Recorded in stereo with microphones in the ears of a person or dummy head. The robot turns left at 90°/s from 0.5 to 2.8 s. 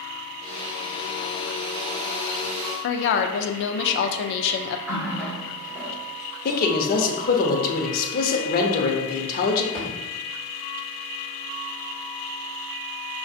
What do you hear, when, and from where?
2.8 s a woman speaking: 65° left (ahead or behind), 0.5 m
4.9 s a running tap: 10° right (ahead or behind), 1.9 m
6.5 s a man speaking: 45° left (ahead or behind), 0.7 m
9.7 s a thud: 20° left (ahead or behind), 1.4 m